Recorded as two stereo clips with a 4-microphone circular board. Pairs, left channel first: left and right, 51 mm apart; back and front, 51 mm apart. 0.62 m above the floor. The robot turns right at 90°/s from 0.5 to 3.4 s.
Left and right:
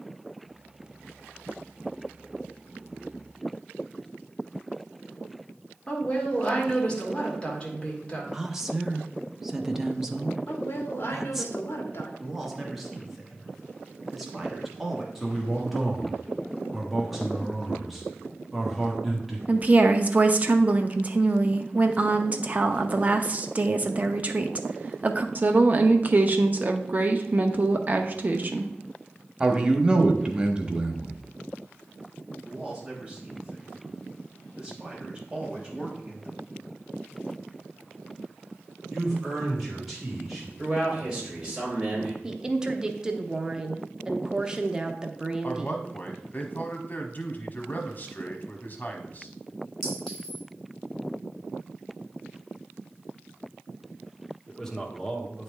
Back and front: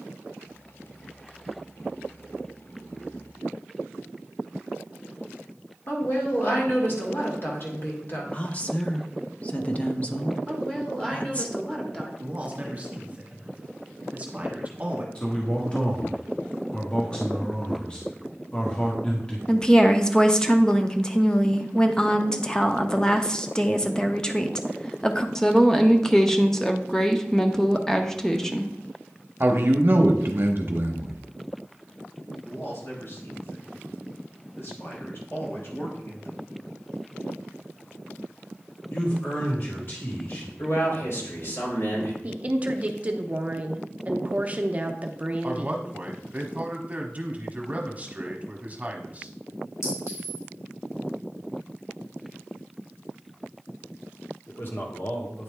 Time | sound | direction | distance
5.9 | a woman speaking | 150° left | 1.9 m
8.3 | a woman speaking | 165° right | 0.7 m
10.5 | a woman speaking | 105° left | 1.4 m
12.2 | a man speaking | 5° right | 1.3 m
15.2 | a man speaking | 170° right | 1.2 m
19.5 | a woman speaking | 120° right | 0.6 m
25.4 | a woman speaking | 110° right | 0.7 m
29.4 | a man speaking | 25° right | 1.0 m
32.5 | a man speaking | 160° right | 3 m
38.9 | a man speaking | 175° right | 1.7 m
40.6 | a man speaking | 160° right | 3.5 m
42.2 | a woman speaking | 30° right | 0.7 m
45.4 | a man speaking | 50° left | 1.0 m
49.8 | a clink | 175° right | 4 m
54.5 | a man speaking | 165° left | 1.1 m